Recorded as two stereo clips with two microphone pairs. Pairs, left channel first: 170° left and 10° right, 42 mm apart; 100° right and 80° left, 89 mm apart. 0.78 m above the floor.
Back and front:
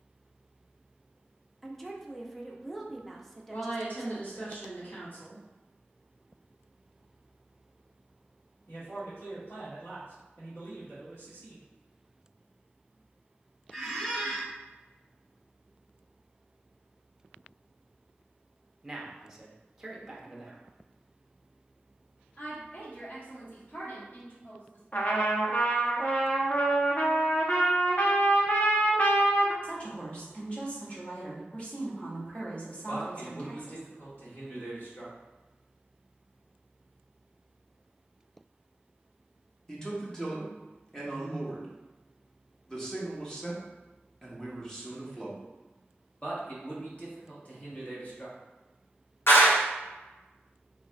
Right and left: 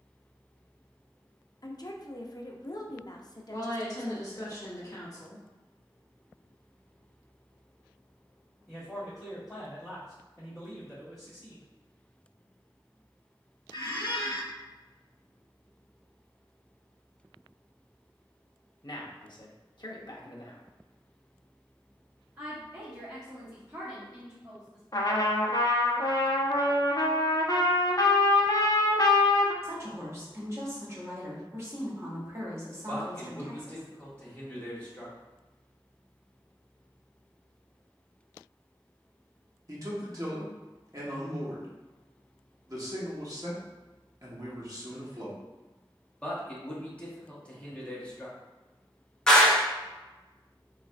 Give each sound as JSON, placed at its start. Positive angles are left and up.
{"t": 1.6, "sound": "a woman speaking", "azimuth_deg": -100, "distance_m": 0.5}
{"t": 3.5, "sound": "a woman speaking", "azimuth_deg": -145, "distance_m": 1.4}
{"t": 8.7, "sound": "a man speaking", "azimuth_deg": 175, "distance_m": 1.8}
{"t": 13.7, "sound": "a squeak", "azimuth_deg": -115, "distance_m": 0.9}
{"t": 18.8, "sound": "a man speaking", "azimuth_deg": -85, "distance_m": 0.6}
{"t": 22.4, "sound": "a woman speaking", "azimuth_deg": 155, "distance_m": 1.5}
{"t": 24.9, "sound": "a trumpet", "azimuth_deg": -145, "distance_m": 0.6}
{"t": 29.6, "sound": "a woman speaking", "azimuth_deg": 125, "distance_m": 1.3}
{"t": 32.9, "sound": "a man speaking", "azimuth_deg": -170, "distance_m": 1.7}
{"t": 39.7, "sound": "a man speaking", "azimuth_deg": 105, "distance_m": 1.0}
{"t": 46.2, "sound": "a man speaking", "azimuth_deg": -165, "distance_m": 1.1}
{"t": 49.3, "sound": "a clap", "azimuth_deg": 180, "distance_m": 0.9}